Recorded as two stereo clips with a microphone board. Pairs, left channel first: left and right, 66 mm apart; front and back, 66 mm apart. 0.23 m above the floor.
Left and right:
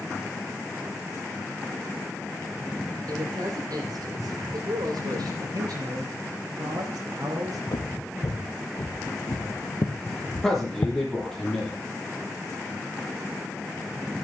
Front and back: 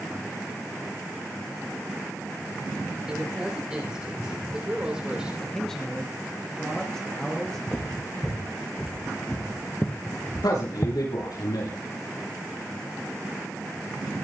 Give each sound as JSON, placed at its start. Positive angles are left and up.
{"t": 3.1, "sound": "a woman speaking", "azimuth_deg": -105, "distance_m": 8.0}
{"t": 5.4, "sound": "a man speaking", "azimuth_deg": -80, "distance_m": 4.5}
{"t": 7.7, "sound": "footsteps", "azimuth_deg": 70, "distance_m": 3.5}
{"t": 10.4, "sound": "a man speaking", "azimuth_deg": 5, "distance_m": 9.5}